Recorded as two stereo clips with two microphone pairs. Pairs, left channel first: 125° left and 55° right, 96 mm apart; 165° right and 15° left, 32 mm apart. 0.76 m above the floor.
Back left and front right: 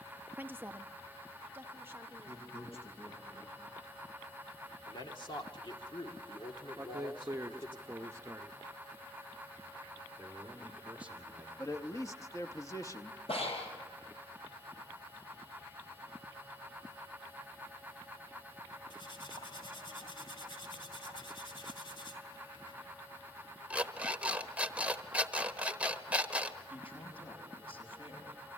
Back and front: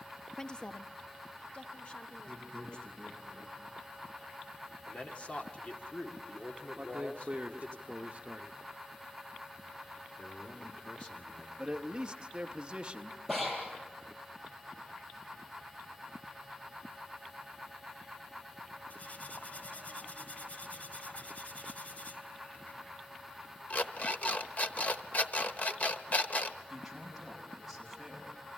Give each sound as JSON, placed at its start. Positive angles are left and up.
{"t": 0.4, "sound": "a woman speaking", "azimuth_deg": -100, "distance_m": 0.5}
{"t": 2.3, "sound": "a man speaking", "azimuth_deg": 135, "distance_m": 6.5}
{"t": 4.9, "sound": "a man speaking", "azimuth_deg": 150, "distance_m": 2.5}
{"t": 6.8, "sound": "a man speaking", "azimuth_deg": -5, "distance_m": 0.7}
{"t": 10.2, "sound": "a man speaking", "azimuth_deg": -125, "distance_m": 2.5}
{"t": 11.6, "sound": "a man speaking", "azimuth_deg": 75, "distance_m": 0.9}
{"t": 13.3, "sound": "breathing", "azimuth_deg": 115, "distance_m": 5.0}
{"t": 18.9, "sound": "cutlery clinking", "azimuth_deg": 160, "distance_m": 2.5}
{"t": 23.7, "sound": "an alarm clock", "azimuth_deg": -125, "distance_m": 1.0}
{"t": 26.7, "sound": "a man speaking", "azimuth_deg": 105, "distance_m": 6.0}